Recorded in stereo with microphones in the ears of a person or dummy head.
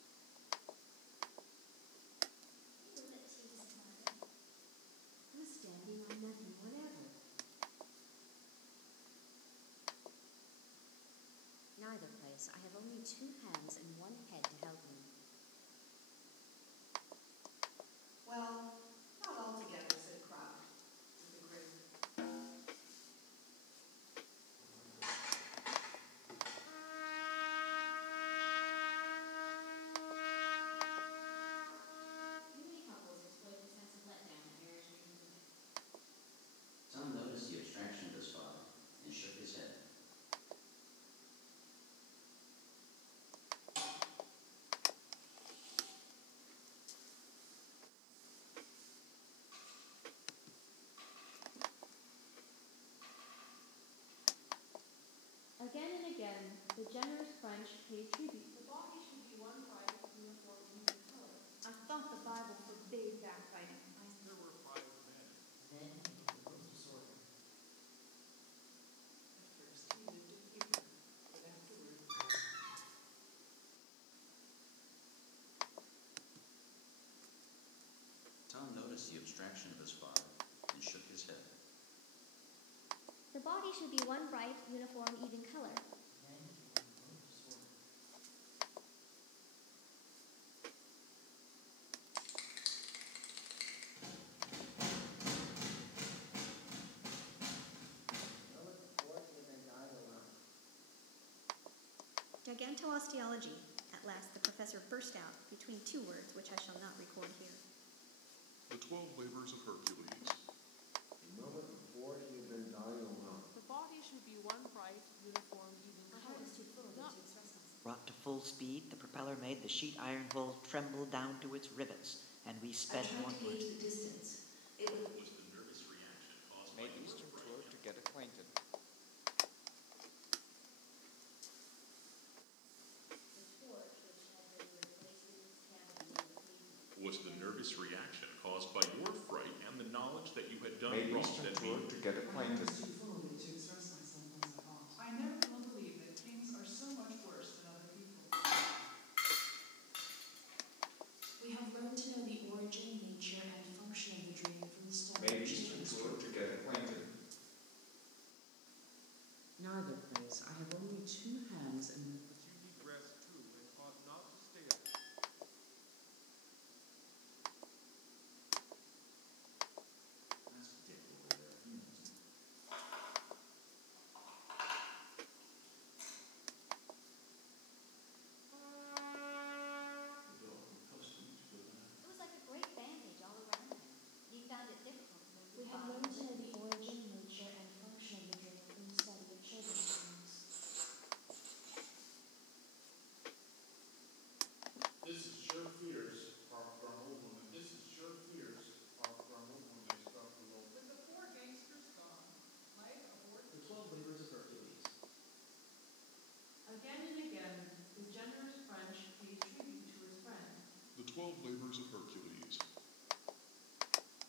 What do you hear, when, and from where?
2.8 s a woman speaking: 30° right (ahead or behind), 2 m
5.3 s a woman speaking: 85° right, 0.6 m
11.8 s a woman speaking: 70° left (ahead or behind), 0.7 m
18.2 s a woman speaking: 15° right (ahead or behind), 3 m
22.2 s a snare drum: 60° left (ahead or behind), 0.6 m
24.6 s dishes clattering: 10° left (ahead or behind), 1.2 m
26.7 s a trumpet: 60° left (ahead or behind), 0.5 m
32.5 s a woman speaking: 5° left (ahead or behind), 3 m
36.9 s a man speaking: 20° right (ahead or behind), 3.5 m
43.8 s a thud: 40° right (ahead or behind), 2.0 m
49.5 s a dropped coin: 25° right (ahead or behind), 4 m
55.6 s a woman speaking: 35° left (ahead or behind), 0.6 m
58.5 s a woman speaking: 25° left (ahead or behind), 3 m
61.6 s a woman speaking: 40° right (ahead or behind), 1.0 m
64.2 s a man speaking: 85° right, 0.9 m
65.6 s a man speaking: 55° left (ahead or behind), 3.5 m
69.4 s a woman speaking: 45° right (ahead or behind), 1.7 m
72.1 s a bird: 25° right (ahead or behind), 1.0 m
78.5 s a man speaking: 80° left, 1.2 m
83.3 s a woman speaking: 40° left (ahead or behind), 0.7 m
86.1 s a man speaking: 20° left (ahead or behind), 2.5 m
92.2 s a finger snap: 55° left (ahead or behind), 1.3 m
94.0 s a rattle: 15° right (ahead or behind), 1.8 m
98.4 s a man speaking: 15° right (ahead or behind), 2.0 m
102.5 s a woman speaking: 60° right (ahead or behind), 0.5 m
108.7 s a man speaking: 70° right (ahead or behind), 0.6 m
111.2 s a man speaking: 15° right (ahead or behind), 1.7 m
113.5 s a woman speaking: 65° left (ahead or behind), 0.5 m
116.1 s a woman speaking: 25° left (ahead or behind), 1.0 m
117.8 s a man speaking: centre (ahead or behind), 0.5 m
122.9 s a woman speaking: 45° left (ahead or behind), 3.5 m
125.1 s a man speaking: 70° right (ahead or behind), 1.5 m
126.7 s a man speaking: 40° left (ahead or behind), 0.5 m
133.3 s a woman speaking: 25° left (ahead or behind), 1.6 m
137.0 s a man speaking: 60° right (ahead or behind), 0.7 m
140.9 s a man speaking: 20° left (ahead or behind), 1.0 m
142.2 s a woman speaking: 10° left (ahead or behind), 3.5 m
145.0 s a woman speaking: 5° right (ahead or behind), 4 m
148.3 s dishes clattering: 30° left (ahead or behind), 0.9 m
151.4 s a woman speaking: 85° right, 1.8 m
155.2 s a man speaking: 80° left, 3.5 m
159.6 s a woman speaking: 60° right (ahead or behind), 0.8 m
162.3 s a woman speaking: 65° right (ahead or behind), 0.8 m
164.8 s a clink: 40° left (ahead or behind), 1.1 m
170.5 s a man speaking: 55° right (ahead or behind), 1.1 m
172.7 s a running tap: 30° left (ahead or behind), 2 m
178.5 s a trumpet: 35° right (ahead or behind), 0.6 m
180.3 s a man speaking: 45° right (ahead or behind), 1.9 m
182.0 s a woman speaking: 20° left (ahead or behind), 1.1 m
185.6 s a woman speaking: 25° right (ahead or behind), 0.7 m
189.6 s writing: 30° right (ahead or behind), 0.7 m
195.0 s a man speaking: 40° right (ahead or behind), 2 m
197.5 s a man speaking: 35° right (ahead or behind), 4 m
200.7 s a woman speaking: 65° right (ahead or behind), 1.3 m
203.5 s a man speaking: 50° left (ahead or behind), 1.2 m
206.7 s a woman speaking: 10° right (ahead or behind), 3.5 m
210.9 s a man speaking: 40° left (ahead or behind), 1.1 m